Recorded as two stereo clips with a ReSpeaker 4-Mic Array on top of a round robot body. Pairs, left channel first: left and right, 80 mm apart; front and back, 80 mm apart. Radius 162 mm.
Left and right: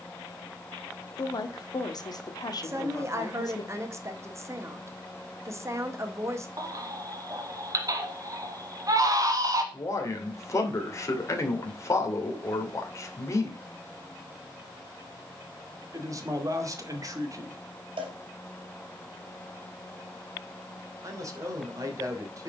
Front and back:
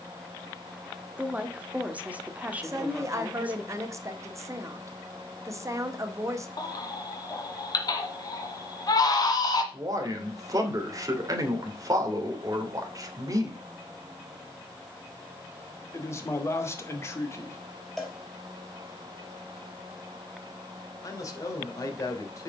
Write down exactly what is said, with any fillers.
The like force has the passion. Suddenly I heard an unexpected sound. The sound of voice. Why in thunder should anyone follow or watch me? It is my last entreaty. I must own I doubt it too.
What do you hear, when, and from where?
1.2 s a woman speaking: 110° left, 1.9 m
2.6 s a woman speaking: 135° right, 1.9 m
6.6 s a baby crying: 40° right, 1.9 m
9.7 s a man speaking: 140° left, 2.5 m
15.9 s a man speaking: 50° right, 2.5 m
18.0 s a cowbell: 85° right, 3 m
21.0 s a man speaking: 45° right, 3 m